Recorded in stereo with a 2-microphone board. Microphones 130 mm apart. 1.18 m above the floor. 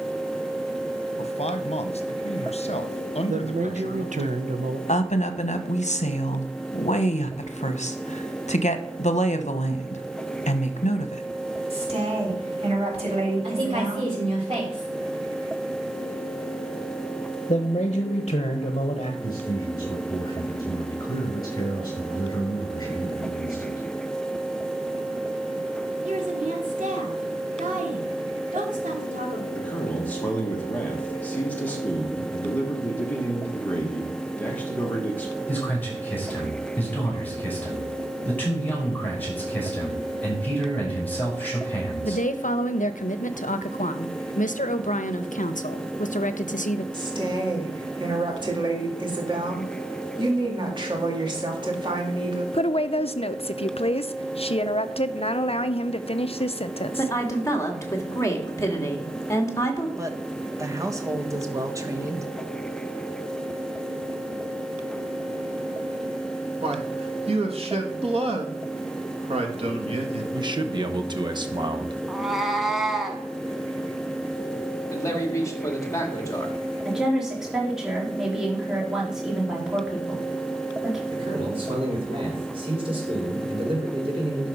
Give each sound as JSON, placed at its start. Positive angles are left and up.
{"t": 1.2, "sound": "a man speaking", "side_deg": 55, "distance_m": 0.9}
{"t": 3.3, "sound": "a man speaking", "side_deg": -75, "distance_m": 0.8}
{"t": 4.9, "sound": "a woman speaking", "side_deg": 65, "distance_m": 1.0}
{"t": 11.7, "sound": "a woman speaking", "side_deg": -50, "distance_m": 4.5}
{"t": 13.4, "sound": "a woman speaking", "side_deg": -50, "distance_m": 4.0}
{"t": 17.5, "sound": "a man speaking", "side_deg": 45, "distance_m": 1.2}
{"t": 19.2, "sound": "a man speaking", "side_deg": 25, "distance_m": 5.5}
{"t": 26.1, "sound": "a woman speaking", "side_deg": -85, "distance_m": 3.0}
{"t": 29.5, "sound": "a man speaking", "side_deg": 15, "distance_m": 1.5}
{"t": 35.5, "sound": "a man speaking", "side_deg": 15, "distance_m": 6.0}
{"t": 42.0, "sound": "a woman speaking", "side_deg": 85, "distance_m": 0.7}
{"t": 46.9, "sound": "a woman speaking", "side_deg": -40, "distance_m": 2.5}
{"t": 52.5, "sound": "a woman speaking", "side_deg": 50, "distance_m": 0.6}
{"t": 57.0, "sound": "a woman speaking", "side_deg": 25, "distance_m": 1.9}
{"t": 60.0, "sound": "a woman speaking", "side_deg": -25, "distance_m": 1.2}
{"t": 66.6, "sound": "a man speaking", "side_deg": -50, "distance_m": 1.8}
{"t": 70.3, "sound": "a man speaking", "side_deg": -35, "distance_m": 1.1}
{"t": 72.1, "sound": "a cat meowing", "side_deg": 0, "distance_m": 1.3}
{"t": 74.9, "sound": "a man speaking", "side_deg": 25, "distance_m": 2.0}
{"t": 76.8, "sound": "a woman speaking", "side_deg": -5, "distance_m": 3.0}
{"t": 81.1, "sound": "a man speaking", "side_deg": -45, "distance_m": 4.0}